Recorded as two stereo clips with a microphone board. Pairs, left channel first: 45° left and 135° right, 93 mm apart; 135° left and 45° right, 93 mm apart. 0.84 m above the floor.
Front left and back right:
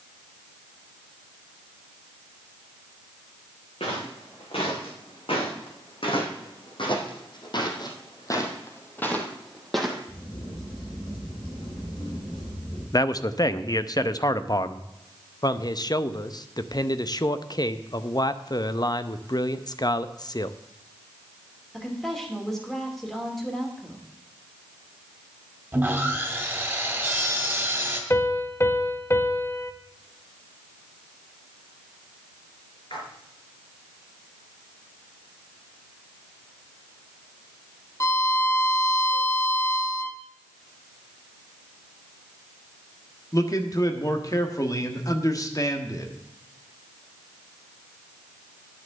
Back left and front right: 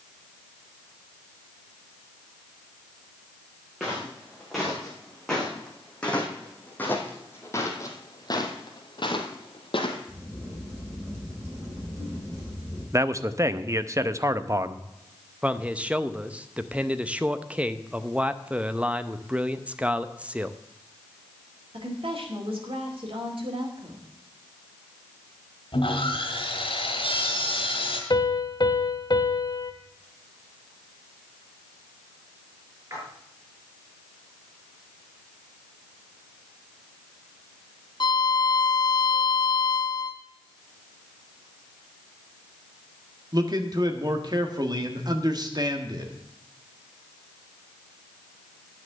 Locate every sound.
3.8 s footsteps: 45° left, 4.5 m; by 10.0 s 140° left, 2 m
10.1 s a crack: 15° left, 4.5 m
12.9 s a man speaking: 5° left, 0.6 m
15.4 s a man speaking: 25° left, 0.6 m
21.7 s a woman speaking: 40° right, 2.5 m
25.7 s sawing: 150° left, 2.5 m
28.1 s a piano: 105° left, 0.9 m
32.9 s a splash: 15° left, 4 m
38.0 s a violin: 105° left, 0.8 m
43.3 s a man speaking: 5° right, 1.4 m